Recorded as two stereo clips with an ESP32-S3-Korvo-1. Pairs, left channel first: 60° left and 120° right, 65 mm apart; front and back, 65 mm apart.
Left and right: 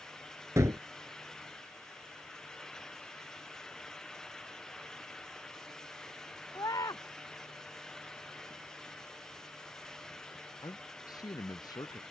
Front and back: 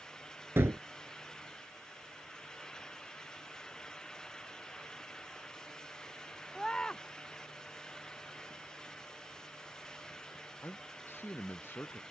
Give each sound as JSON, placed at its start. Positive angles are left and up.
{"t": 0.6, "sound": "a gunshot", "azimuth_deg": -140}
{"t": 6.5, "sound": "a scream", "azimuth_deg": 80}
{"t": 10.6, "sound": "a man speaking", "azimuth_deg": 55}